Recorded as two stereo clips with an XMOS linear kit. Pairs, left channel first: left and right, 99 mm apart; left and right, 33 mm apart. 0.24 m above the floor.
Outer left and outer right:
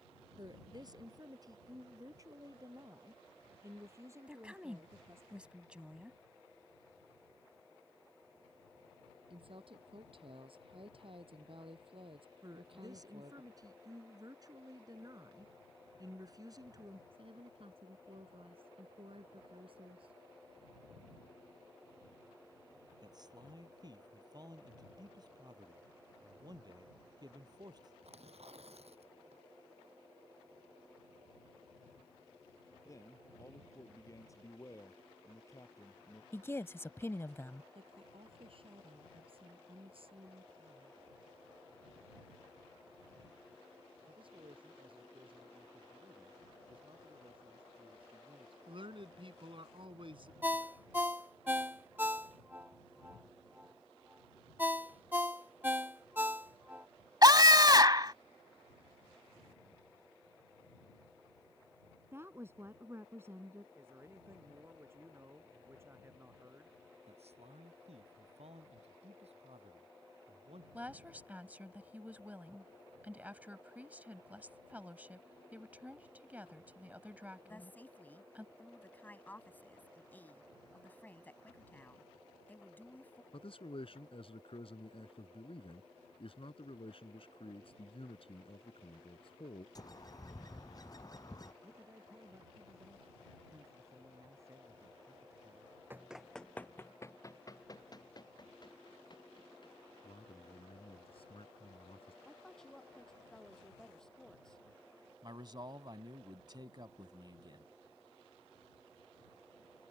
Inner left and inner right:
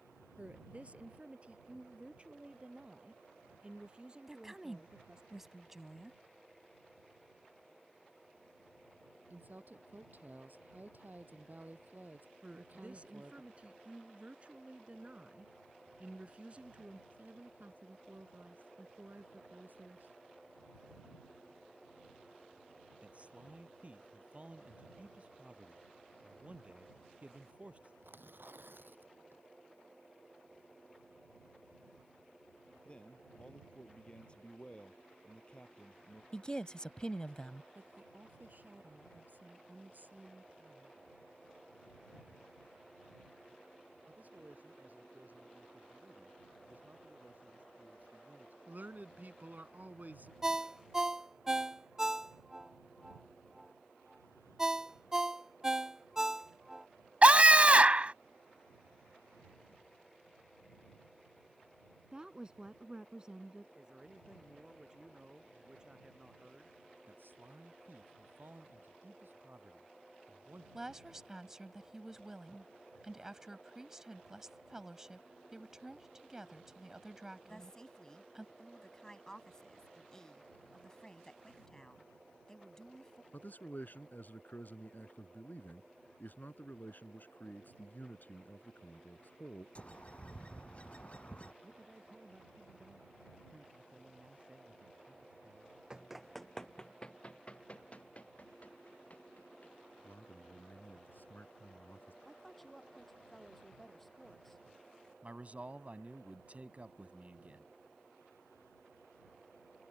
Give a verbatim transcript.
For this infirmity proved virtually benign in refusing They're to coming, the whispered Joya. In Celtic folk tales, high tides and valley floods for this infirmity proved virtually benign in refusing to employ something for us before I took research. That sly thief had fallen into deepest poverty, and one day he had been forced to. Then all the court began to bewail, and the captain... He gives his opinion of them. But the awful shadow of some unseen power. Learned people are always... That was what represented... Is there anything more which you know, which I have not heard? That sly thief had fallen into deepest poverty. Lazarus answered that he was willing, and after a priest had blessed the fellowship, they returned together to the other Draken. Thus safely, and through the kind offices and aid of the friends at Quakertown, they were duly... But this relation, as it occurs in the act of believing, is not the relation which creates the unity of the complex whole. My resolve I knew would take up with me again.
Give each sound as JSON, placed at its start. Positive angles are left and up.
{"t": 0.4, "sound": "a woman speaking", "side_deg": -40}
{"t": 4.3, "sound": "a woman speaking", "side_deg": -10}
{"t": 9.3, "sound": "a woman speaking", "side_deg": -55}
{"t": 12.4, "sound": "a woman speaking", "side_deg": -35}
{"t": 17.1, "sound": "a woman speaking", "side_deg": -60}
{"t": 23.0, "sound": "a man speaking", "side_deg": -40}
{"t": 28.0, "sound": "tearing paper", "side_deg": -75}
{"t": 32.9, "sound": "a man speaking", "side_deg": 30}
{"t": 36.3, "sound": "a woman speaking", "side_deg": 25}
{"t": 37.8, "sound": "a woman speaking", "side_deg": -60}
{"t": 44.1, "sound": "a man speaking", "side_deg": -55}
{"t": 48.7, "sound": "a man speaking", "side_deg": -55}
{"t": 50.4, "sound": "a ringtone", "side_deg": -15}
{"t": 57.2, "sound": "a scream", "side_deg": -40}
{"t": 62.1, "sound": "a woman speaking", "side_deg": -25}
{"t": 63.8, "sound": "a man speaking", "side_deg": -20}
{"t": 67.1, "sound": "a man speaking", "side_deg": -80}
{"t": 70.7, "sound": "a woman speaking", "side_deg": -15}
{"t": 77.5, "sound": "a woman speaking", "side_deg": 15}
{"t": 83.3, "sound": "a man speaking", "side_deg": 60}
{"t": 89.8, "sound": "a bird", "side_deg": 35}
{"t": 91.6, "sound": "a man speaking", "side_deg": -30}
{"t": 95.9, "sound": "running footsteps", "side_deg": -20}
{"t": 100.0, "sound": "a man speaking", "side_deg": 65}
{"t": 102.2, "sound": "a woman speaking", "side_deg": 5}
{"t": 105.2, "sound": "a man speaking", "side_deg": -45}